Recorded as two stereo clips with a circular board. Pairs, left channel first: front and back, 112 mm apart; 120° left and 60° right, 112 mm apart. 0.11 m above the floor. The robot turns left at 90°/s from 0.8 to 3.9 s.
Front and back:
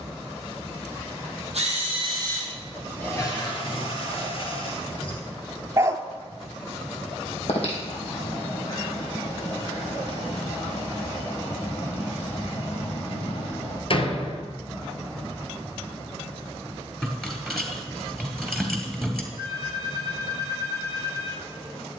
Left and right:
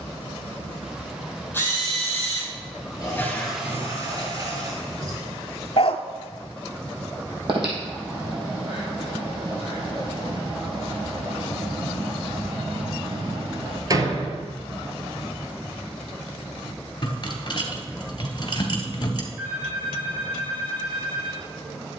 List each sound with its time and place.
1.5 s a drill: 170° right, 3 m; by 2.5 s 105° left, 3 m
3.0 s a toilet flushing: 70° left, 2.5 m; by 5.2 s 10° right, 2.5 m
5.8 s a dog barking: 125° left, 0.7 m
7.5 s breathing: 20° right, 4 m
13.9 s a door slam: 10° right, 1.3 m
17.0 s a rattle: 85° left, 1.8 m
19.4 s a phone ringing: 130° right, 3 m